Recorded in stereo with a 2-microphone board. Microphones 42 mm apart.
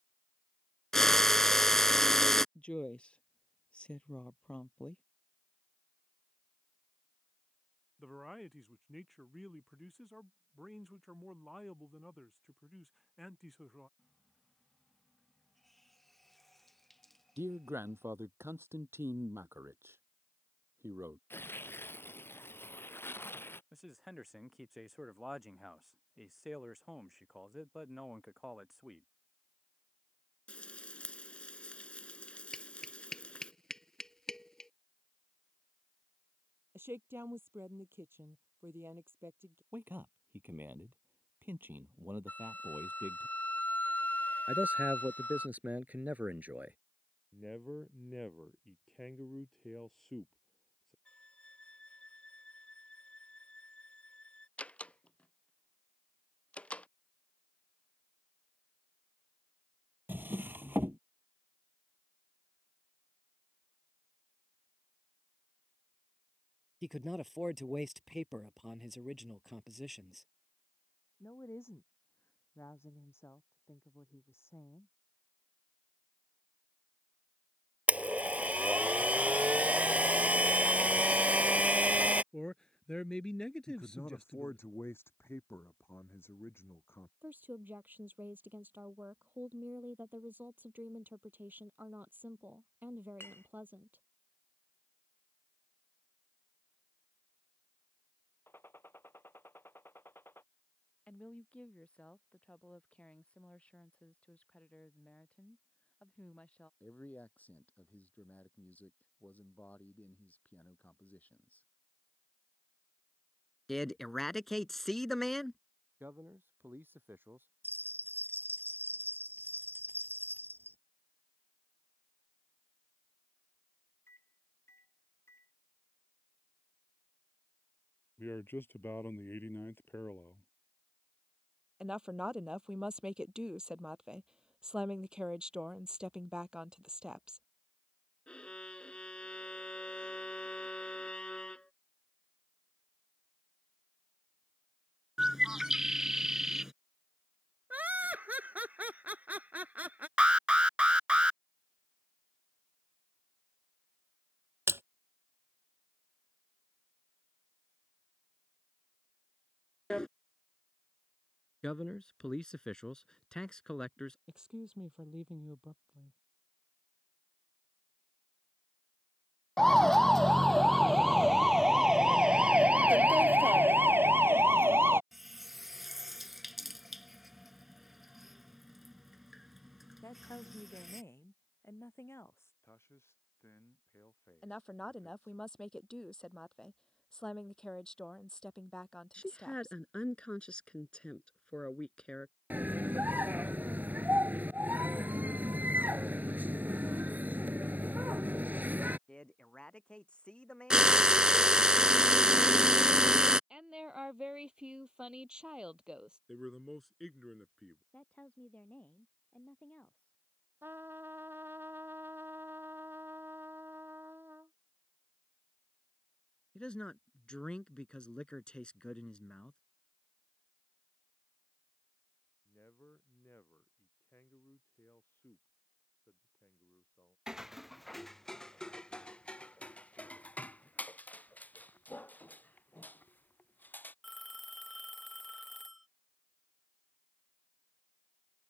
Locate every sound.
0.9 s a drill: 10° left (ahead or behind)
2.5 s a woman speaking: 25° left (ahead or behind)
8.0 s a man speaking: centre (ahead or behind)
14.0 s a running tap: 5° left (ahead or behind)
17.4 s a man speaking: 70° right (ahead or behind)
21.3 s tearing paper: 65° left (ahead or behind)
23.7 s a man speaking: 5° right (ahead or behind)
30.5 s frying: 30° left (ahead or behind)
32.5 s tapping: 15° left (ahead or behind)
36.8 s a woman speaking: 65° right (ahead or behind)
39.7 s a man speaking: 55° right (ahead or behind)
42.3 s a flute: 40° left (ahead or behind)
44.5 s a man speaking: 40° right (ahead or behind)
47.3 s a man speaking: 5° left (ahead or behind)
51.0 s a flute: 25° left (ahead or behind)
54.6 s a door slam: 30° left (ahead or behind)
60.1 s a drawer: 55° right (ahead or behind)
66.8 s a man speaking: 5° right (ahead or behind)
71.2 s a woman speaking: 75° left (ahead or behind)
77.9 s a blender: 35° right (ahead or behind)
82.3 s a man speaking: 20° left (ahead or behind)
83.7 s a man speaking: 65° left (ahead or behind)
87.2 s a woman speaking: 45° right (ahead or behind)
93.2 s a clink: 60° left (ahead or behind)
98.5 s a gunshot: 65° left (ahead or behind)
101.1 s a woman speaking: 25° left (ahead or behind)
106.8 s a man speaking: 40° left (ahead or behind)
113.7 s a man speaking: 5° left (ahead or behind)
116.0 s a man speaking: 55° right (ahead or behind)
117.6 s a bell: 60° right (ahead or behind)
124.1 s a microwave: 70° left (ahead or behind)
128.2 s a man speaking: 55° left (ahead or behind)
131.8 s a woman speaking: 20° right (ahead or behind)
138.3 s a violin: 25° left (ahead or behind)
145.2 s a bird: 15° right (ahead or behind)
147.7 s laughter: 40° right (ahead or behind)
150.2 s an alarm: 25° right (ahead or behind)
154.7 s a splash: 70° right (ahead or behind)
159.9 s a drawer: 20° left (ahead or behind)
161.6 s a man speaking: 20° left (ahead or behind)
164.3 s a woman speaking: 20° right (ahead or behind)
169.6 s a siren: 10° left (ahead or behind); by 175.0 s 65° right (ahead or behind)
175.1 s a running tap: 5° right (ahead or behind)
180.0 s a woman speaking: 80° left
182.6 s a man speaking: 80° left
184.4 s a woman speaking: 20° left (ahead or behind)
189.1 s a woman speaking: 25° left (ahead or behind)
192.5 s a scream: 45° right (ahead or behind)
199.1 s a man speaking: 25° left (ahead or behind)
200.7 s a drill: 20° right (ahead or behind)
203.5 s a woman speaking: 20° right (ahead or behind)
206.3 s a man speaking: centre (ahead or behind)
207.9 s a woman speaking: 30° left (ahead or behind)
210.6 s a trumpet: 60° right (ahead or behind)
216.6 s a man speaking: 25° left (ahead or behind)
222.4 s a man speaking: 65° left (ahead or behind)
227.3 s footsteps: 15° right (ahead or behind); by 233.9 s 45° left (ahead or behind)
234.0 s a phone ringing: 5° right (ahead or behind)